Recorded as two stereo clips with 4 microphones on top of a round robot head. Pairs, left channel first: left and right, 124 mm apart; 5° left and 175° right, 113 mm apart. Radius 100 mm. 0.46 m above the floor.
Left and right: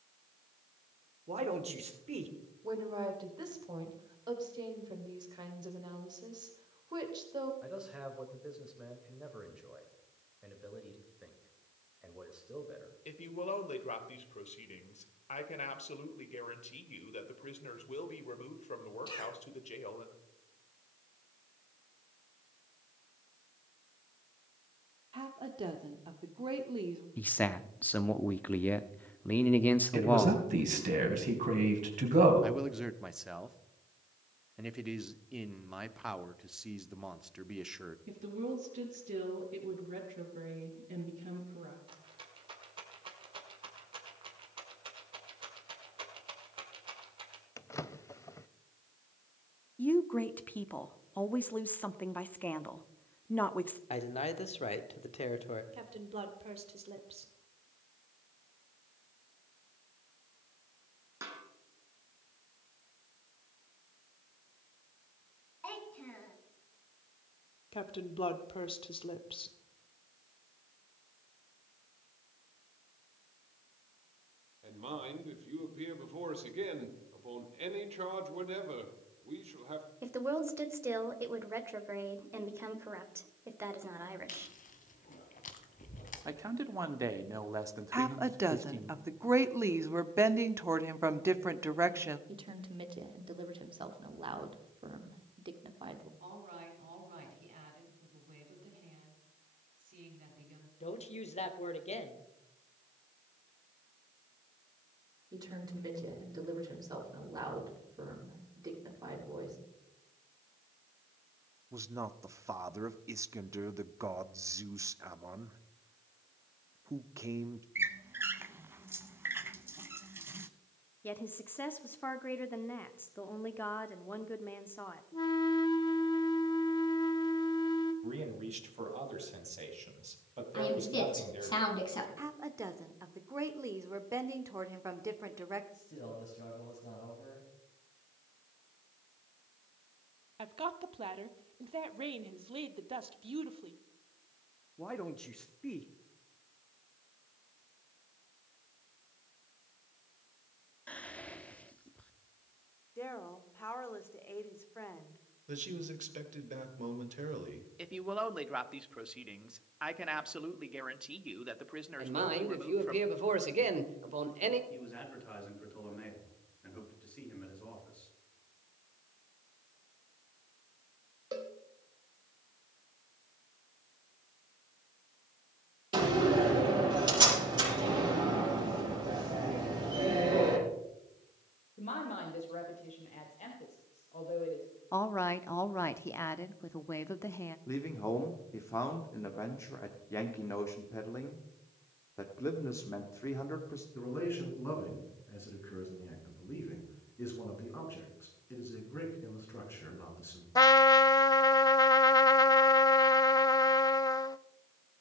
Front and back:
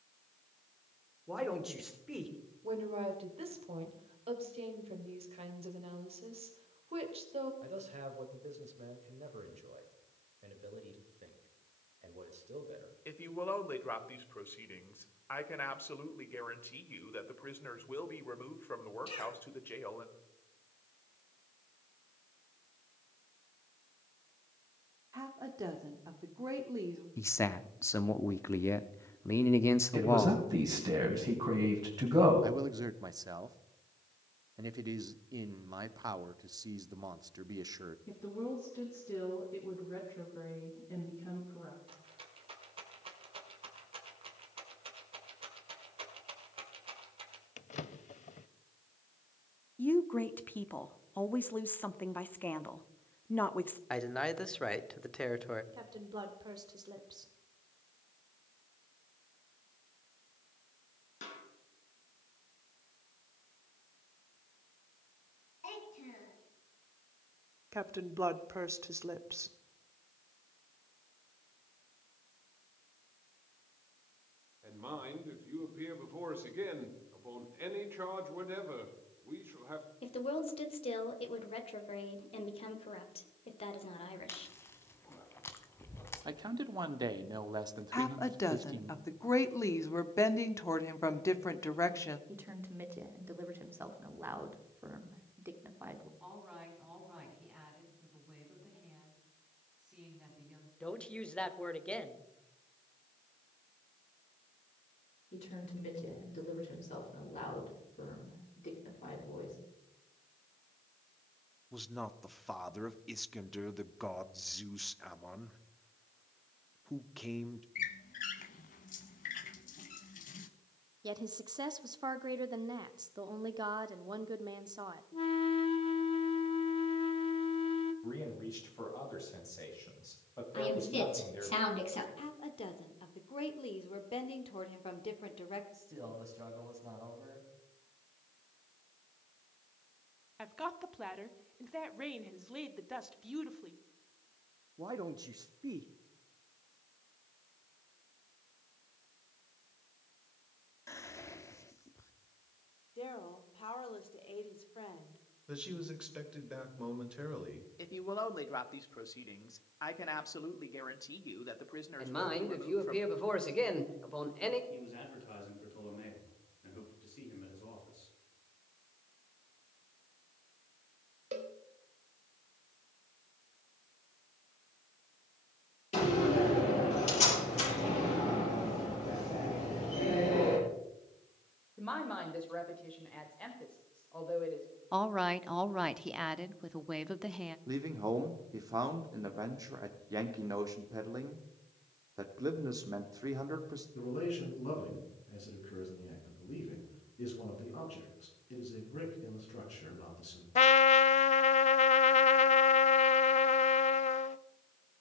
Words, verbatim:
Why don't you speak? When arrived at this point, abstain from these kinds of analysis, which, though Let us have what the businessman can never enjoy, an ability to think. And what is still better, If you will only drop these proceedings, I can absolutely guarantee you that the prisoners will be removed from the workhouse to the jail. half a dozen of the great leaders He sat, somewhat weakly yet, leaning against the it was wall. up these stairs he craved to go. I will exert myself, and if it is in my power to seize the monster, be assured. If the world stood still, it would retrograde and become corrupt. You great people always lose something by scandal. Not with I deny this right to the territory. Captain Blood pursed his lips. Captain Blood pursed his lips. And mind, if you appear before us again, upon any charge whatever, we shall have... If the world stood still, it would retrograde and become corrupt, if that is not Irish. I counted one day no less than three hundred fifty... Half a dozen of the great leads were bending toward him from different directions. He turned to Mitya and delivered himself in a loud, firm, dignified voice. All right, all right, he added with a wave of the hand, seeing that the young... Don't use that word again. He turned to Mitya and delivered himself in a loud, firm, dignified voice. Was not the father of Iskander the god Zeus Ammon, who came... Yet his success was far greater than Nat's, though only God and one good man saw it. Brian reached for other sensations, but there I am was fit, nothing there. Sound except half a dozen of the great leads were bending toward him from different directions. Still, the struggle was not over. I've got the platter, and that rain has laid the dust beautifully. Why don't you speak? Daryl, powerless to aid his friend, that she was expected back momentarily. If you will only drop these proceedings, I can absolutely guarantee you that the prisoners and will mind, be removed if you appear from... before us again, upon any... He was advertising for Ptolemy, and hoped to see him at his office. To my mind, this repetition adds emphasis, although it is... All right, all right, he added with a wave of the hand. Leaving home, he found in a venture at Yankee Notion peddling that glibness meant three hundred percent. The relation loving, as it occurs in the act of believing, is one of the objects. It is a brick in the structure, not the symbol.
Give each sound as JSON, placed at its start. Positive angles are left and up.
{"t": 1.3, "sound": "a man speaking", "azimuth_deg": -90, "distance_m": 2.5}
{"t": 2.6, "sound": "a woman speaking", "azimuth_deg": -145, "distance_m": 2.5}
{"t": 7.6, "sound": "a man speaking", "azimuth_deg": -175, "distance_m": 2.5}
{"t": 13.1, "sound": "a woman speaking", "azimuth_deg": 75, "distance_m": 1.8}
{"t": 19.1, "sound": "a cough", "azimuth_deg": 40, "distance_m": 7.5}
{"t": 25.1, "sound": "a woman speaking", "azimuth_deg": -125, "distance_m": 1.1}
{"t": 27.2, "sound": "a man speaking", "azimuth_deg": 30, "distance_m": 0.7}
{"t": 29.9, "sound": "a man speaking", "azimuth_deg": -115, "distance_m": 3.5}
{"t": 32.4, "sound": "a man speaking", "azimuth_deg": -175, "distance_m": 0.8}
{"t": 38.1, "sound": "a woman speaking", "azimuth_deg": -65, "distance_m": 7.0}
{"t": 41.9, "sound": "a rattle", "azimuth_deg": -140, "distance_m": 1.9}
{"t": 47.6, "sound": "a drawer", "azimuth_deg": 20, "distance_m": 0.5}
{"t": 49.8, "sound": "a woman speaking", "azimuth_deg": 45, "distance_m": 0.9}
{"t": 53.9, "sound": "a man speaking", "azimuth_deg": 85, "distance_m": 1.2}
{"t": 55.7, "sound": "a woman speaking", "azimuth_deg": -120, "distance_m": 1.4}
{"t": 61.2, "sound": "a snare drum", "azimuth_deg": -25, "distance_m": 4.5}
{"t": 65.6, "sound": "a child speaking", "azimuth_deg": 10, "distance_m": 3.5}
{"t": 67.7, "sound": "a woman speaking", "azimuth_deg": 120, "distance_m": 1.1}
{"t": 74.6, "sound": "a man speaking", "azimuth_deg": -110, "distance_m": 2.0}
{"t": 80.0, "sound": "a woman speaking", "azimuth_deg": -20, "distance_m": 2.5}
{"t": 84.3, "sound": "chewing", "azimuth_deg": 75, "distance_m": 1.6}
{"t": 86.2, "sound": "a man speaking", "azimuth_deg": -145, "distance_m": 1.1}
{"t": 87.9, "sound": "a woman speaking", "azimuth_deg": -35, "distance_m": 1.1}
{"t": 92.3, "sound": "a woman speaking", "azimuth_deg": -115, "distance_m": 1.6}
{"t": 96.2, "sound": "a woman speaking", "azimuth_deg": -95, "distance_m": 6.0}
{"t": 100.8, "sound": "a woman speaking", "azimuth_deg": 85, "distance_m": 1.8}
{"t": 105.3, "sound": "a woman speaking", "azimuth_deg": -30, "distance_m": 8.5}
{"t": 111.7, "sound": "a man speaking", "azimuth_deg": -85, "distance_m": 0.7}
{"t": 117.8, "sound": "a squeak", "azimuth_deg": -15, "distance_m": 0.9}
{"t": 121.0, "sound": "a woman speaking", "azimuth_deg": 155, "distance_m": 1.1}
{"t": 125.1, "sound": "a flute", "azimuth_deg": 35, "distance_m": 1.3}
{"t": 128.0, "sound": "a man speaking", "azimuth_deg": -60, "distance_m": 4.0}
{"t": 130.5, "sound": "a woman speaking", "azimuth_deg": 35, "distance_m": 5.5}
{"t": 132.2, "sound": "a woman speaking", "azimuth_deg": -25, "distance_m": 1.2}
{"t": 135.7, "sound": "a man speaking", "azimuth_deg": 120, "distance_m": 3.5}
{"t": 140.4, "sound": "a woman speaking", "azimuth_deg": -95, "distance_m": 1.0}
{"t": 144.8, "sound": "a man speaking", "azimuth_deg": 170, "distance_m": 0.8}
{"t": 150.9, "sound": "whispering", "azimuth_deg": 25, "distance_m": 0.8}
{"t": 153.0, "sound": "a woman speaking", "azimuth_deg": 20, "distance_m": 1.7}
{"t": 155.5, "sound": "a man speaking", "azimuth_deg": -95, "distance_m": 2.0}
{"t": 157.8, "sound": "a woman speaking", "azimuth_deg": -10, "distance_m": 1.1}
{"t": 162.0, "sound": "a man speaking", "azimuth_deg": -80, "distance_m": 1.7}
{"t": 164.7, "sound": "a man speaking", "azimuth_deg": 10, "distance_m": 8.0}
{"t": 171.3, "sound": "a cowbell", "azimuth_deg": -150, "distance_m": 1.5}
{"t": 175.9, "sound": "a door slam", "azimuth_deg": -35, "distance_m": 7.5}
{"t": 181.8, "sound": "a woman speaking", "azimuth_deg": 80, "distance_m": 2.5}
{"t": 184.9, "sound": "a woman speaking", "azimuth_deg": 105, "distance_m": 0.7}
{"t": 187.7, "sound": "a man speaking", "azimuth_deg": 145, "distance_m": 1.4}
{"t": 193.9, "sound": "a man speaking", "azimuth_deg": 20, "distance_m": 6.0}
{"t": 200.6, "sound": "a trumpet", "azimuth_deg": 25, "distance_m": 0.5}